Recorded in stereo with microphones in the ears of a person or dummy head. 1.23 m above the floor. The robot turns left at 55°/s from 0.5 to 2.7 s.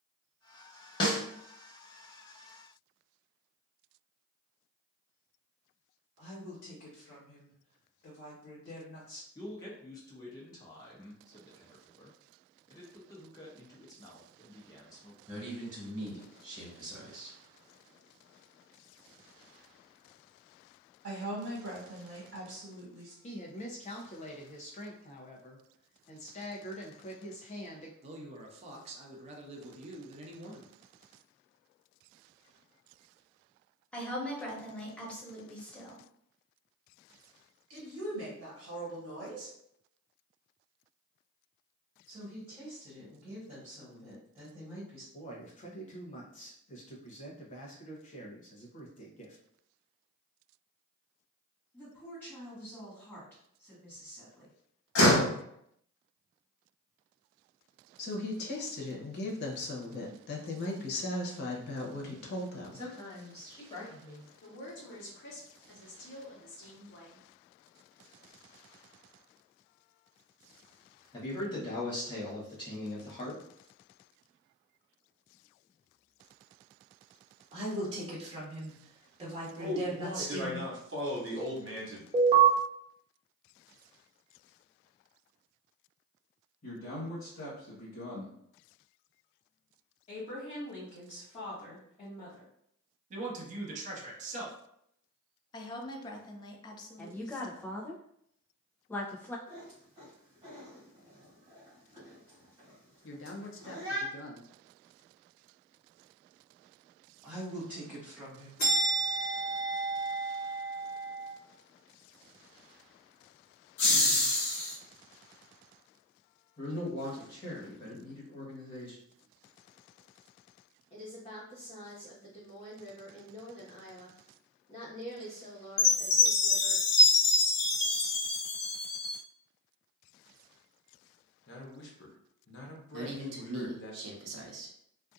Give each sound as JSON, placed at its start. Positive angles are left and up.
{"t": 1.0, "sound": "a snare drum", "side_deg": 20, "distance_m": 0.9}
{"t": 6.2, "sound": "a woman speaking", "side_deg": 75, "distance_m": 1.1}
{"t": 9.3, "sound": "a man speaking", "side_deg": 20, "distance_m": 0.5}
{"t": 15.3, "sound": "a man speaking", "side_deg": -5, "distance_m": 1.1}
{"t": 21.0, "sound": "a woman speaking", "side_deg": -65, "distance_m": 1.3}
{"t": 23.2, "sound": "a woman speaking", "side_deg": 45, "distance_m": 0.6}
{"t": 28.0, "sound": "a man speaking", "side_deg": -40, "distance_m": 0.5}
{"t": 33.9, "sound": "a woman speaking", "side_deg": 5, "distance_m": 0.8}
{"t": 37.7, "sound": "a woman speaking", "side_deg": -60, "distance_m": 1.3}
{"t": 42.1, "sound": "a woman speaking", "side_deg": -5, "distance_m": 1.3}
{"t": 45.1, "sound": "a man speaking", "side_deg": 45, "distance_m": 0.6}
{"t": 51.7, "sound": "a woman speaking", "side_deg": 15, "distance_m": 1.7}
{"t": 55.0, "sound": "a door slam", "side_deg": 75, "distance_m": 1.1}
{"t": 58.0, "sound": "a woman speaking", "side_deg": 55, "distance_m": 0.8}
{"t": 62.7, "sound": "a woman speaking", "side_deg": 35, "distance_m": 0.9}
{"t": 64.4, "sound": "a woman speaking", "side_deg": 70, "distance_m": 1.0}
{"t": 71.1, "sound": "a man speaking", "side_deg": 30, "distance_m": 0.9}
{"t": 77.5, "sound": "a woman speaking", "side_deg": -30, "distance_m": 0.7}
{"t": 79.6, "sound": "a man speaking", "side_deg": -65, "distance_m": 1.2}
{"t": 82.1, "sound": "an alarm", "side_deg": -35, "distance_m": 0.7}
{"t": 86.6, "sound": "a man speaking", "side_deg": 55, "distance_m": 1.2}
{"t": 90.1, "sound": "a woman speaking", "side_deg": 35, "distance_m": 1.3}
{"t": 93.1, "sound": "a man speaking", "side_deg": -50, "distance_m": 0.9}
{"t": 95.5, "sound": "a woman speaking", "side_deg": 20, "distance_m": 0.5}
{"t": 97.0, "sound": "a woman speaking", "side_deg": 15, "distance_m": 0.5}
{"t": 99.5, "sound": "a cat meowing", "side_deg": -20, "distance_m": 1.3}
{"t": 103.0, "sound": "a man speaking", "side_deg": 65, "distance_m": 0.6}
{"t": 107.2, "sound": "a woman speaking", "side_deg": -5, "distance_m": 1.2}
{"t": 108.6, "sound": "a bell", "side_deg": 55, "distance_m": 1.1}
{"t": 113.8, "sound": "laughter", "side_deg": 60, "distance_m": 0.7}
{"t": 116.6, "sound": "a man speaking", "side_deg": 35, "distance_m": 1.2}
{"t": 120.9, "sound": "a woman speaking", "side_deg": 40, "distance_m": 1.1}
{"t": 125.8, "sound": "a chime", "side_deg": 55, "distance_m": 0.7}
{"t": 131.5, "sound": "a man speaking", "side_deg": 55, "distance_m": 0.8}
{"t": 132.9, "sound": "a man speaking", "side_deg": -70, "distance_m": 0.7}